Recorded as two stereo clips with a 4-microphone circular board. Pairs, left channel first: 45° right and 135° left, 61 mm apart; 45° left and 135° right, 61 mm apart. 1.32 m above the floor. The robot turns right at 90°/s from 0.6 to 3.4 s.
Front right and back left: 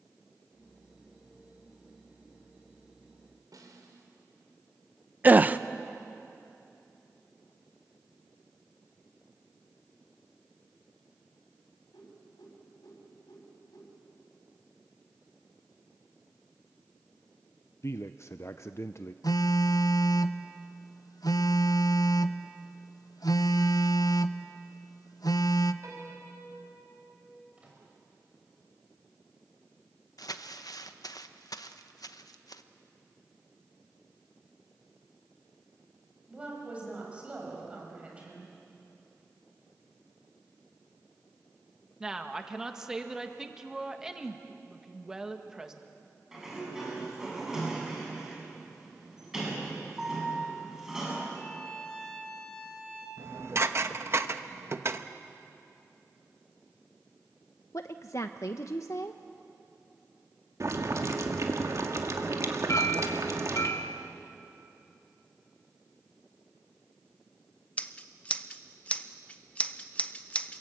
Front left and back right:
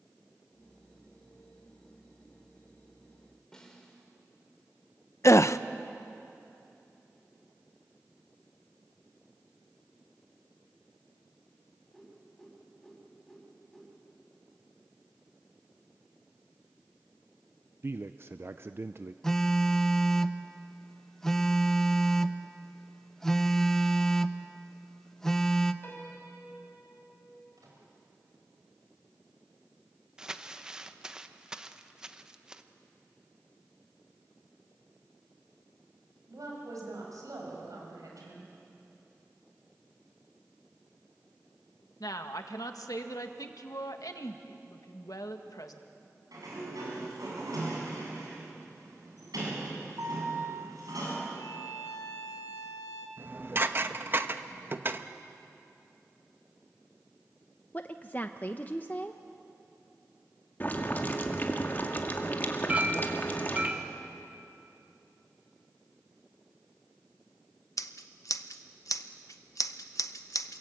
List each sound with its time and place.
3.5 s a snare drum: 125° left, 3.5 m
5.2 s a gasp: 75° left, 0.6 m
11.9 s a whoosh: 40° right, 6 m
17.8 s a man speaking: 85° right, 0.5 m
19.2 s a phone buzzing: 35° right, 0.8 m
25.8 s a piano: 100° left, 5.5 m
27.6 s a microwave: 155° right, 6.5 m
30.2 s crumpling: 55° right, 1.0 m
36.3 s a woman speaking: 155° right, 7 m
42.0 s a woman speaking: 55° left, 1.8 m
46.3 s a sliding door: 145° right, 8.5 m
51.4 s a violin: 35° left, 4 m
53.2 s dishes clattering: 175° left, 0.9 m
57.7 s a woman speaking: 15° right, 0.8 m
60.6 s boiling: 100° left, 2 m
62.7 s a clink: 70° right, 1.5 m
67.8 s scissors: 25° left, 0.9 m